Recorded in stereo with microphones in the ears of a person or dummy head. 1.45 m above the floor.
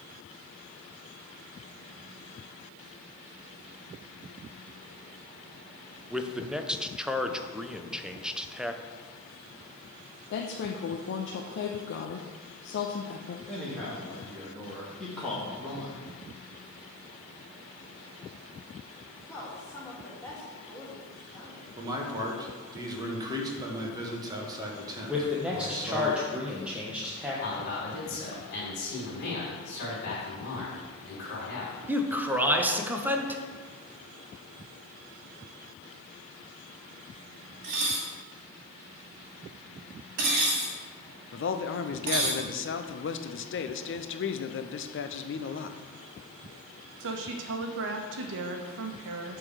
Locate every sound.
6.1 s a man speaking: 5° right (ahead or behind), 0.6 m
10.3 s a woman speaking: 55° left (ahead or behind), 0.7 m
13.5 s a man speaking: 5° left (ahead or behind), 2.0 m
19.3 s a woman speaking: 15° left (ahead or behind), 2.5 m
21.8 s a man speaking: 20° right (ahead or behind), 1.7 m
25.1 s a man speaking: 5° right (ahead or behind), 0.9 m
27.4 s a man speaking: 55° left (ahead or behind), 3 m
31.9 s a man speaking: 10° right (ahead or behind), 0.7 m
37.6 s dishes clattering: 45° right (ahead or behind), 1.2 m
41.3 s a man speaking: 60° left (ahead or behind), 0.6 m
47.0 s a woman speaking: 65° right (ahead or behind), 0.9 m